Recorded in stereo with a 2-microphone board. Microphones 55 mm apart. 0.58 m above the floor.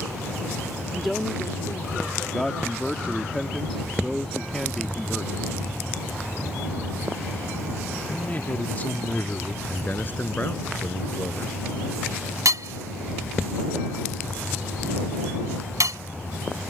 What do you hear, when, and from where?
0.9 s a woman speaking: 5° right (ahead or behind); by 3.3 s 70° left (ahead or behind)
2.3 s a man speaking: 5° left (ahead or behind)
8.1 s a man speaking: 30° left (ahead or behind)
9.7 s a man speaking: 35° left (ahead or behind)
12.4 s hammering: 80° right